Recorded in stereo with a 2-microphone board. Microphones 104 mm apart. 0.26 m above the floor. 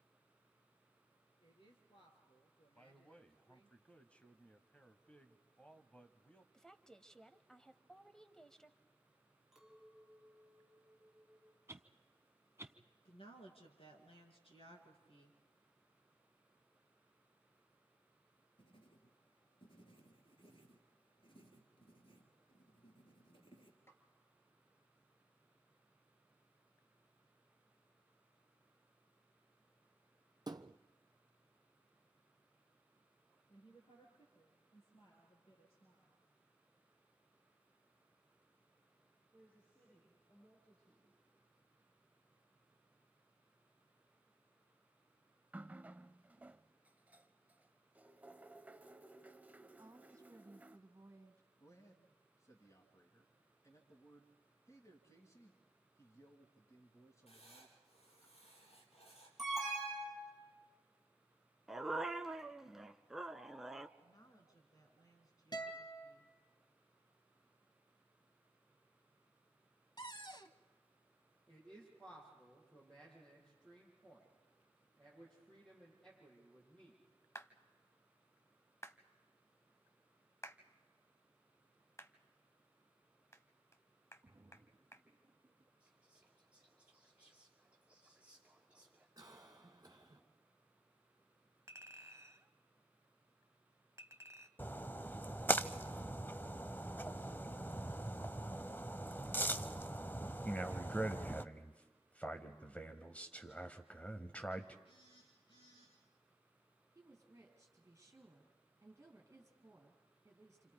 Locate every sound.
1.4 s a man speaking: 60° left (ahead or behind), 4.5 m
2.8 s a man speaking: 10° left (ahead or behind), 1.2 m
6.5 s a woman speaking: 5° left (ahead or behind), 0.9 m
9.5 s a clink: 5° right (ahead or behind), 2.5 m
11.7 s a whoosh: 25° right (ahead or behind), 0.9 m
13.1 s a woman speaking: 70° left (ahead or behind), 3.5 m
18.6 s writing: 65° left (ahead or behind), 3 m
23.9 s a snare drum: 25° left (ahead or behind), 2.5 m
30.5 s a thud: 40° right (ahead or behind), 0.8 m
33.5 s a woman speaking: 70° left (ahead or behind), 5.5 m
39.3 s a woman speaking: 15° left (ahead or behind), 9 m
45.5 s a running tap: 15° right (ahead or behind), 0.6 m
49.8 s a woman speaking: 35° right (ahead or behind), 2.5 m
51.6 s a man speaking: 35° left (ahead or behind), 2.5 m
57.3 s writing: 80° left, 5 m
59.4 s an alarm: centre (ahead or behind), 7 m
61.7 s a dog barking: 5° right (ahead or behind), 0.7 m
64.0 s a woman speaking: 40° left (ahead or behind), 3 m
65.5 s a guitar: 45° left (ahead or behind), 3 m
70.0 s a cupboard door: 45° left (ahead or behind), 0.8 m
71.5 s a man speaking: 5° left (ahead or behind), 9 m
77.3 s a clap: 30° left (ahead or behind), 0.9 m
84.2 s a splash: 35° right (ahead or behind), 1.5 m
85.8 s whispering: 15° right (ahead or behind), 6.5 m
89.2 s a cough: 35° right (ahead or behind), 3 m
91.7 s a clink: 30° right (ahead or behind), 1.1 m
94.6 s a splash: 20° left (ahead or behind), 0.5 m
100.5 s a man speaking: 15° left (ahead or behind), 1.0 m
104.8 s a phone buzzing: 45° left (ahead or behind), 9 m
107.0 s a woman speaking: 30° right (ahead or behind), 5.5 m